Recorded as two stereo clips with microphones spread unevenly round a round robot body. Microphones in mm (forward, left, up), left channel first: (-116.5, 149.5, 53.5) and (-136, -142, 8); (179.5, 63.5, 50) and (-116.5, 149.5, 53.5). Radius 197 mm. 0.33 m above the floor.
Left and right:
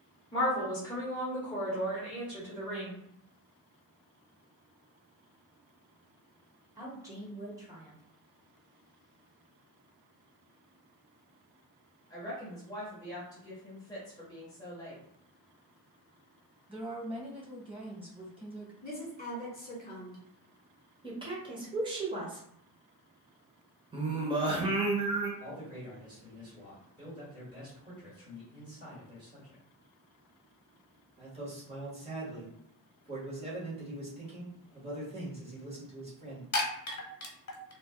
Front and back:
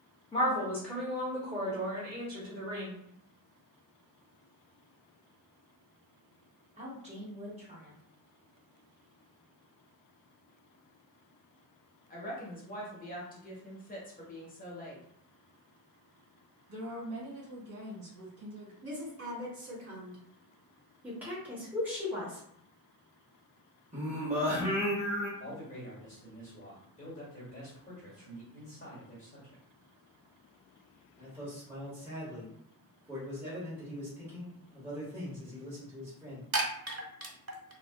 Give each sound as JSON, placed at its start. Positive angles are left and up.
{"t": 0.3, "sound": "a woman speaking", "azimuth_deg": 20, "distance_m": 1.4}
{"t": 6.8, "sound": "a woman speaking", "azimuth_deg": -145, "distance_m": 1.2}
{"t": 12.1, "sound": "a woman speaking", "azimuth_deg": 5, "distance_m": 1.1}
{"t": 16.7, "sound": "a woman speaking", "azimuth_deg": -160, "distance_m": 1.8}
{"t": 18.8, "sound": "a woman speaking", "azimuth_deg": 155, "distance_m": 1.5}
{"t": 21.0, "sound": "a woman speaking", "azimuth_deg": -115, "distance_m": 0.9}
{"t": 23.9, "sound": "singing", "azimuth_deg": -145, "distance_m": 0.8}
{"t": 25.4, "sound": "a man speaking", "azimuth_deg": -60, "distance_m": 1.5}
{"t": 31.2, "sound": "a man speaking", "azimuth_deg": -120, "distance_m": 1.3}
{"t": 36.5, "sound": "a chime", "azimuth_deg": 115, "distance_m": 0.9}